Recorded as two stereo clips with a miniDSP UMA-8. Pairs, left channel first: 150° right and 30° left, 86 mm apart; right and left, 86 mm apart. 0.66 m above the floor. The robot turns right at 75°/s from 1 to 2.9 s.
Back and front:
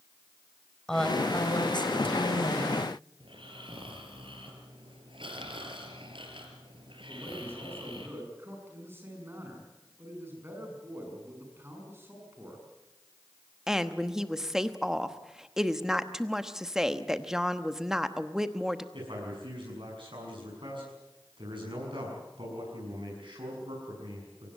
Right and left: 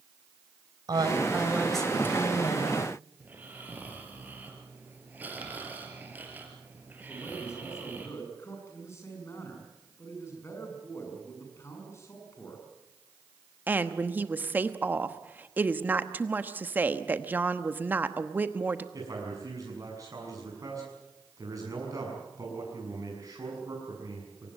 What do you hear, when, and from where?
0.9 s a woman speaking: 125° left, 3 m; by 2.8 s 100° right, 3 m
3.2 s snoring: 20° left, 3.5 m
7.1 s a man speaking: 35° right, 7 m
13.7 s a woman speaking: 105° left, 1.0 m
18.9 s a man speaking: 45° left, 6.5 m